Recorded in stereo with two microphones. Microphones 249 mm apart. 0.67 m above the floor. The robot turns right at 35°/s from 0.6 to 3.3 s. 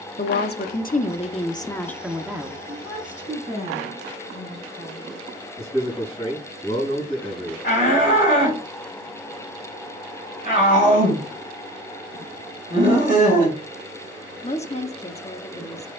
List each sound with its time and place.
0.2 s a woman speaking: 125° left, 1.0 m; by 2.6 s 165° right, 1.0 m
2.7 s a woman speaking: 45° left (ahead or behind), 4 m; by 5.2 s 25° left (ahead or behind), 4 m
5.6 s a man speaking: 25° left (ahead or behind), 5.5 m
7.6 s a shout: 35° left (ahead or behind), 5.5 m
14.4 s a woman speaking: 25° left (ahead or behind), 0.9 m